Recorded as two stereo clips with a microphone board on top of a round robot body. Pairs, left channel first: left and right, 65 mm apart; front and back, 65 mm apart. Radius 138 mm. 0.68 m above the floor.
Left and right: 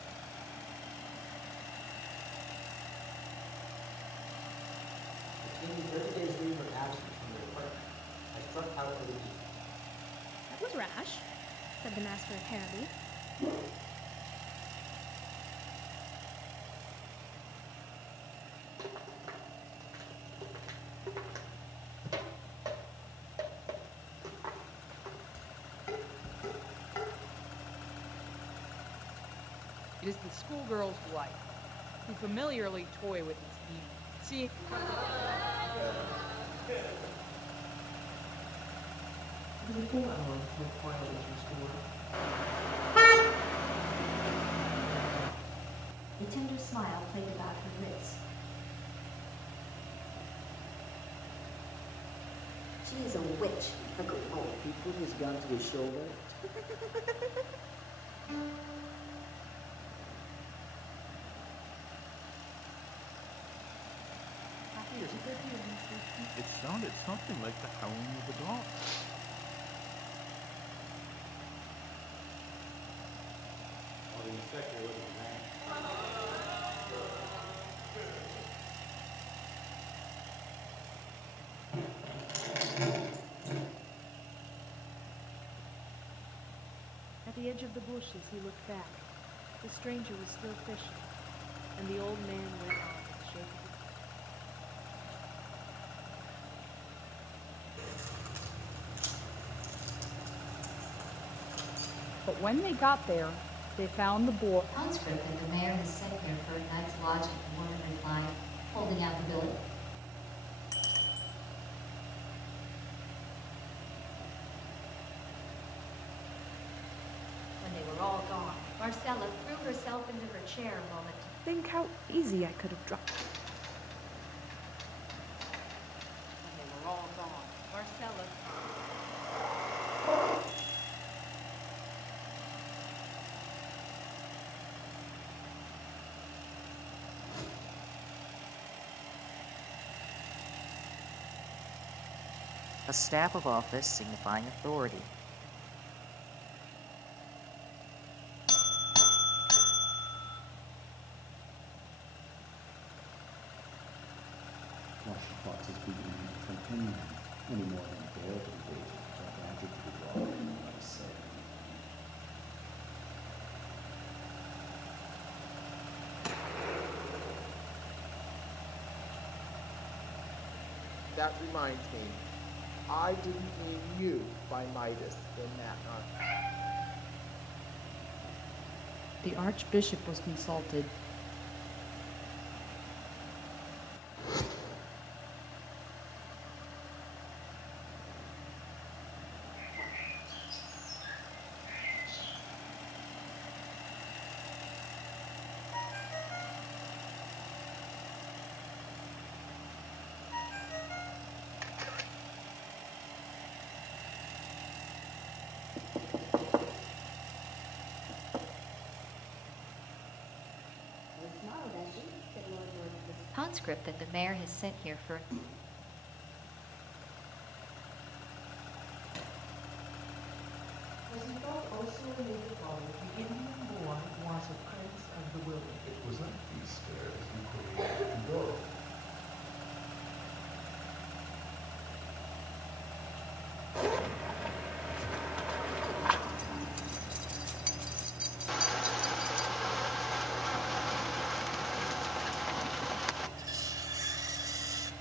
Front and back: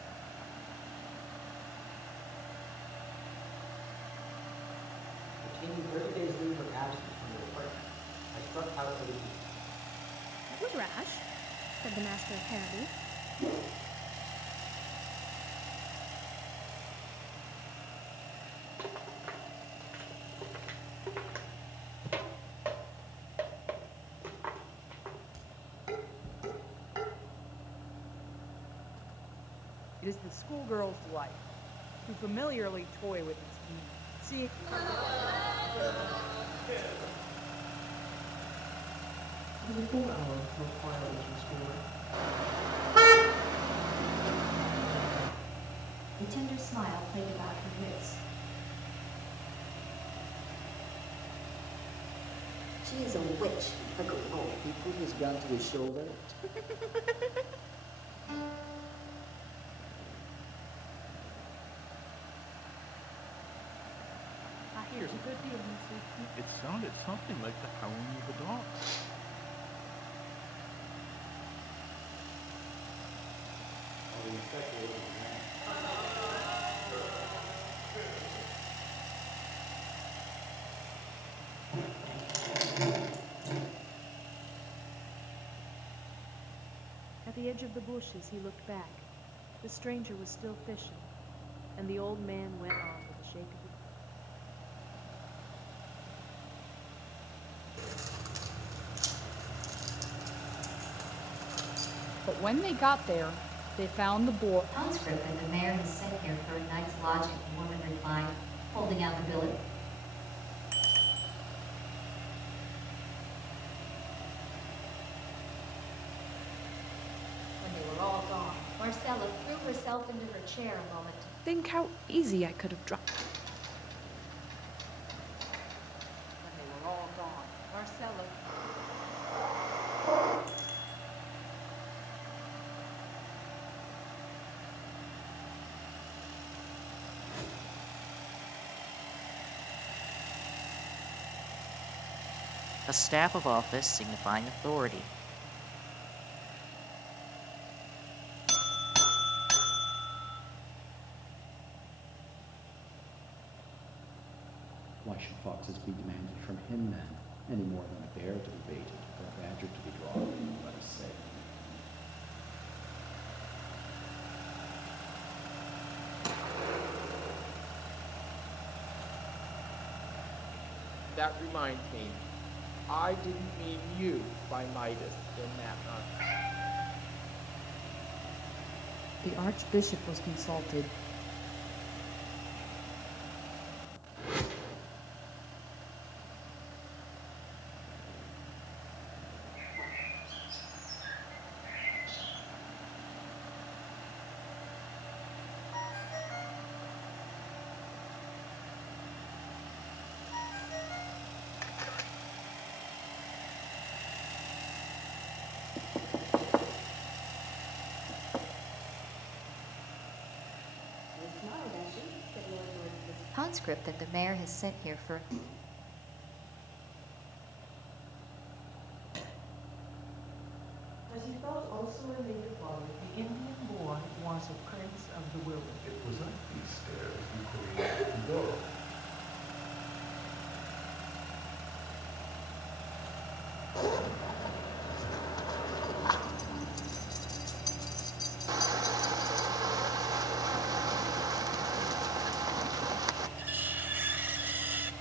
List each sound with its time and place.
5.4 s a man speaking: 115° left, 8 m
10.5 s a woman speaking: 155° left, 0.9 m
13.4 s a whoosh: 175° right, 8.5 m
18.8 s a rattle: 120° right, 2.5 m
25.4 s dishes clattering: 145° left, 4 m
30.0 s a woman speaking: 15° right, 0.8 m
34.6 s laughter: 150° right, 4.5 m
39.6 s a woman speaking: straight behind, 9 m
42.1 s a car horn: 165° left, 2.5 m
46.2 s a woman speaking: 145° left, 8.5 m
52.8 s a woman speaking: 145° left, 3 m
54.6 s a man speaking: 145° left, 1.7 m
56.4 s laughter: 110° right, 1.2 m
58.3 s a guitar: 160° right, 7.5 m
64.8 s a woman speaking: 115° right, 1.9 m
66.4 s a man speaking: 45° left, 0.6 m
68.7 s tearing paper: 165° left, 5.5 m
74.1 s a man speaking: 175° left, 3 m
75.5 s laughter: 125° right, 4.5 m
81.7 s dripping: 145° right, 5.5 m
87.3 s a woman speaking: 150° right, 1.1 m
92.7 s a piano: 145° right, 4.5 m
97.8 s keys jangling: 145° right, 2.5 m
102.3 s a woman speaking: 65° left, 0.7 m
104.7 s a woman speaking: 125° left, 6 m
110.7 s a bicycle bell: 125° left, 3 m
117.6 s a woman speaking: 175° right, 4 m
121.5 s a woman speaking: 95° right, 0.6 m
123.1 s a crack: straight behind, 3 m
126.4 s a woman speaking: 155° left, 1.9 m
128.4 s breathing: 175° right, 3 m
130.5 s a bicycle bell: 125° right, 6 m
137.2 s a whoosh: 130° left, 6 m
142.9 s a man speaking: 100° right, 0.7 m
148.5 s a buzzer: 95° left, 2.5 m
155.0 s a man speaking: 115° right, 1.9 m
160.1 s a toilet flushing: 120° left, 2.5 m
166.2 s a gunshot: 170° right, 3 m
171.2 s a woman speaking: 70° left, 1.5 m
176.1 s a cat meowing: 150° right, 5.5 m
179.2 s a woman speaking: 15° left, 0.9 m
184.2 s a whoosh: 110° left, 2.5 m
189.6 s a bird: 135° left, 7 m
195.7 s a ringtone: 35° left, 1.2 m
201.6 s a camera shutter: 45° right, 2 m
205.8 s knocking: 80° right, 1.3 m
211.2 s a woman speaking: 135° right, 3 m
213.3 s a woman speaking: 160° right, 1.3 m
215.3 s a splash: 140° right, 6 m
219.2 s a clap: 175° left, 5.5 m
221.1 s a woman speaking: 120° left, 5 m
223.0 s a woman speaking: 135° right, 4.5 m
225.8 s a man speaking: 125° right, 5.5 m
227.8 s a cough: 95° right, 3 m
233.8 s a zipper: 15° right, 1.3 m
238.5 s crushing: straight behind, 1.1 m
243.4 s cutlery clinking: 115° right, 0.9 m